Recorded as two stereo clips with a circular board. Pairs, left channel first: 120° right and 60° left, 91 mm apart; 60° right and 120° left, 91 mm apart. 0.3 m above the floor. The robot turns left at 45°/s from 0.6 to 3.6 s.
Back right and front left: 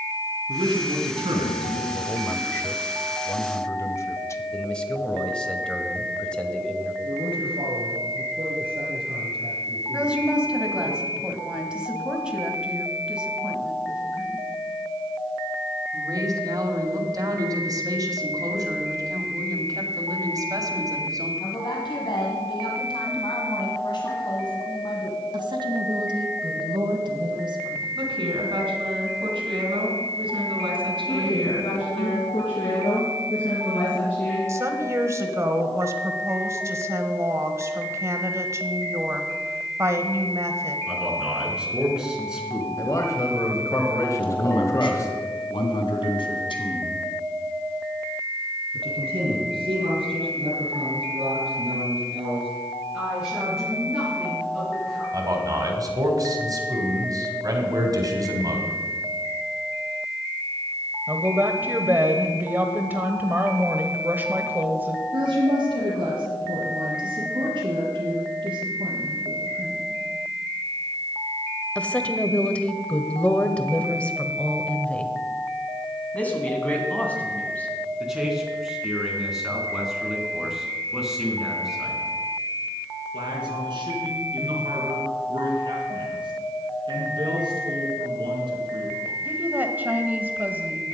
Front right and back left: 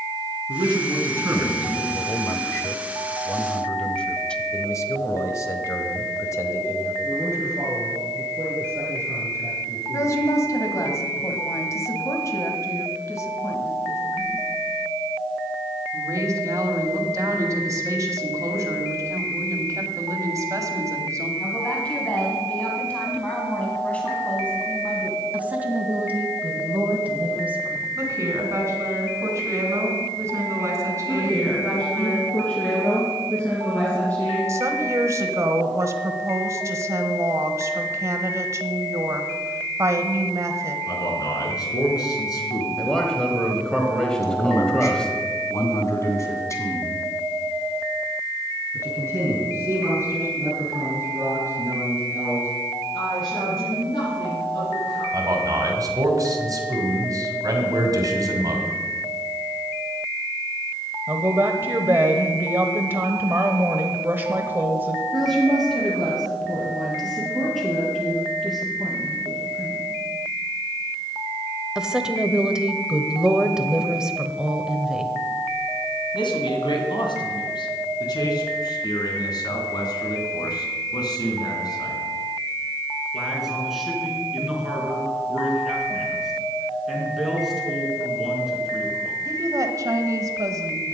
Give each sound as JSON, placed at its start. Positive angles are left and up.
{"t": 0.5, "sound": "a man speaking", "azimuth_deg": 90, "distance_m": 3.5}
{"t": 1.9, "sound": "a man speaking", "azimuth_deg": -50, "distance_m": 1.0}
{"t": 4.5, "sound": "a man speaking", "azimuth_deg": -45, "distance_m": 1.3}
{"t": 7.0, "sound": "a man speaking", "azimuth_deg": 60, "distance_m": 5.5}
{"t": 9.9, "sound": "a woman speaking", "azimuth_deg": -15, "distance_m": 1.9}
{"t": 15.9, "sound": "a woman speaking", "azimuth_deg": 85, "distance_m": 2.0}
{"t": 21.4, "sound": "a woman speaking", "azimuth_deg": -135, "distance_m": 2.0}
{"t": 25.3, "sound": "a woman speaking", "azimuth_deg": 50, "distance_m": 2.5}
{"t": 28.0, "sound": "a woman speaking", "azimuth_deg": 65, "distance_m": 3.5}
{"t": 31.1, "sound": "a woman speaking", "azimuth_deg": -135, "distance_m": 3.5}
{"t": 34.5, "sound": "a woman speaking", "azimuth_deg": 95, "distance_m": 1.2}
{"t": 40.9, "sound": "a man speaking", "azimuth_deg": -20, "distance_m": 3.5}
{"t": 42.8, "sound": "a man speaking", "azimuth_deg": -135, "distance_m": 1.5}
{"t": 44.2, "sound": "a man speaking", "azimuth_deg": -110, "distance_m": 2.0}
{"t": 48.7, "sound": "a man speaking", "azimuth_deg": 60, "distance_m": 5.0}
{"t": 52.9, "sound": "a woman speaking", "azimuth_deg": -20, "distance_m": 6.0}
{"t": 55.1, "sound": "a man speaking", "azimuth_deg": 90, "distance_m": 2.0}
{"t": 61.1, "sound": "a woman speaking", "azimuth_deg": 95, "distance_m": 1.0}
{"t": 65.1, "sound": "a woman speaking", "azimuth_deg": 30, "distance_m": 5.5}
{"t": 71.8, "sound": "a woman speaking", "azimuth_deg": -170, "distance_m": 1.0}
{"t": 76.1, "sound": "a man speaking", "azimuth_deg": -45, "distance_m": 3.0}
{"t": 78.0, "sound": "a man speaking", "azimuth_deg": -25, "distance_m": 3.5}
{"t": 83.1, "sound": "a man speaking", "azimuth_deg": 35, "distance_m": 4.5}
{"t": 89.2, "sound": "a woman speaking", "azimuth_deg": 120, "distance_m": 1.3}